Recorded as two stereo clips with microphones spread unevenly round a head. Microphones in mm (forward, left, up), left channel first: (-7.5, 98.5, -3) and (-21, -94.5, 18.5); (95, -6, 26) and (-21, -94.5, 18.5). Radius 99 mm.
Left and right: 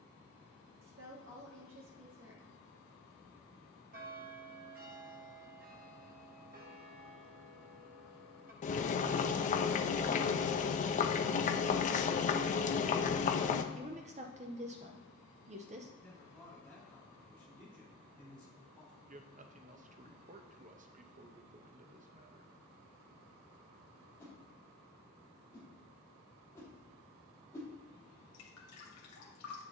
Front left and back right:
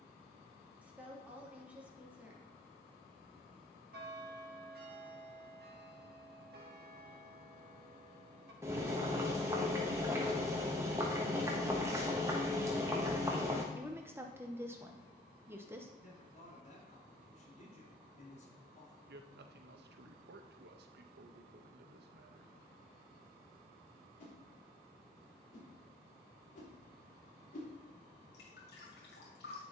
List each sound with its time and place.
0.8 s a woman speaking: 65° right, 2.5 m
3.1 s a bell: 140° right, 1.3 m
8.6 s boiling: 140° left, 0.6 m
13.7 s a woman speaking: 95° right, 0.7 m
16.0 s a man speaking: straight ahead, 4 m
19.1 s a man speaking: 145° right, 0.8 m
24.2 s a whoosh: 10° left, 3 m
28.3 s dripping: 75° left, 2 m